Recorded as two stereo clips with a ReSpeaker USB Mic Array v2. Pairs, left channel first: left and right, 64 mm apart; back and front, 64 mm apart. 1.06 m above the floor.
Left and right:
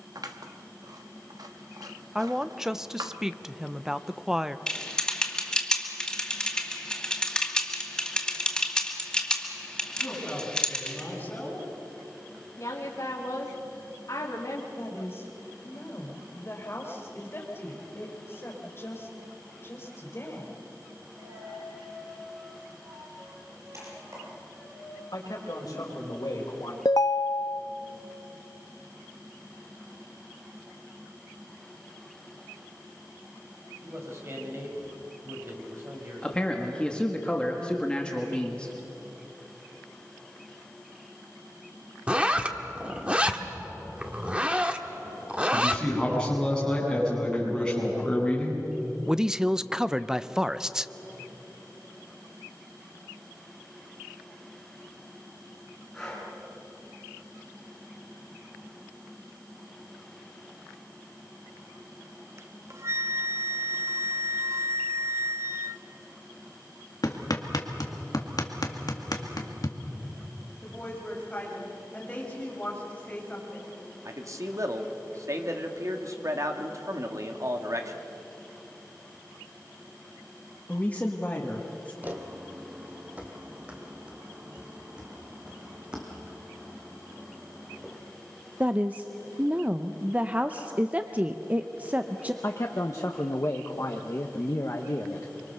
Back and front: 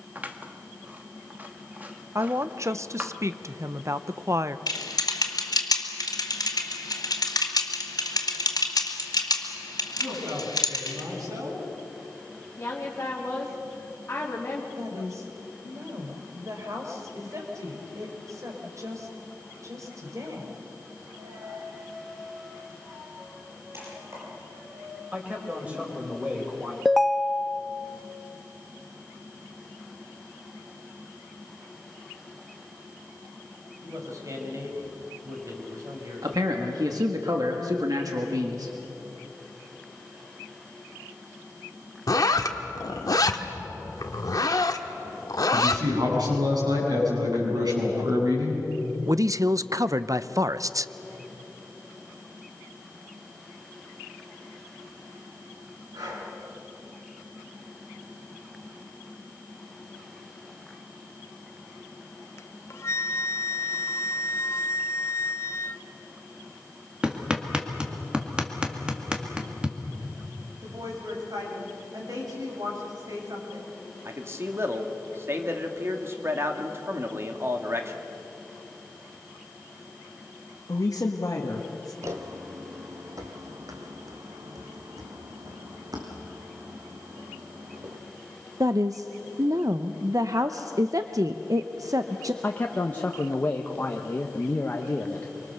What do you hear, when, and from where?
0.1 s scissors: 65° right, 1.2 m
2.1 s a woman speaking: 10° right, 0.6 m
4.7 s typing on a keyboard: 170° left, 2.5 m
10.0 s a man speaking: 20° left, 8.5 m
12.6 s a woman speaking: 115° left, 3 m
14.8 s a woman speaking: 35° left, 4 m
21.2 s a dropped coin: 50° right, 7.5 m
25.1 s a man speaking: 70° left, 5 m
26.9 s a ringtone: 90° left, 0.6 m
33.8 s a man speaking: 40° right, 4.5 m
36.2 s a man speaking: 15° left, 1.7 m
42.1 s a zipper: 160° right, 1.3 m
45.5 s a man speaking: 15° left, 8 m
49.1 s a man speaking: 10° right, 0.5 m
55.9 s breathing: 5° left, 7 m
62.4 s a flute: 135° right, 0.5 m
67.0 s hammering: 75° left, 1.9 m
70.6 s a woman speaking: 20° left, 7 m
74.0 s a man speaking: 50° right, 2.0 m
80.7 s a woman speaking: 155° left, 1.6 m
82.0 s footsteps: 30° right, 1.9 m; by 88.0 s 10° right, 5 m
88.6 s a woman speaking: 25° right, 0.7 m
92.4 s a man speaking: 120° left, 1.2 m